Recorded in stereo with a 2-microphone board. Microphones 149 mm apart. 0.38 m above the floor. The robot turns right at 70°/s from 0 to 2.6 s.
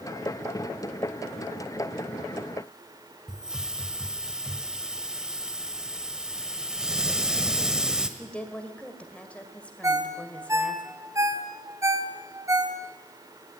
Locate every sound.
3.3 s a hiss: 5° right (ahead or behind), 1.3 m
8.2 s a woman speaking: 10° left (ahead or behind), 1.8 m
9.8 s a ringtone: 20° right (ahead or behind), 1.5 m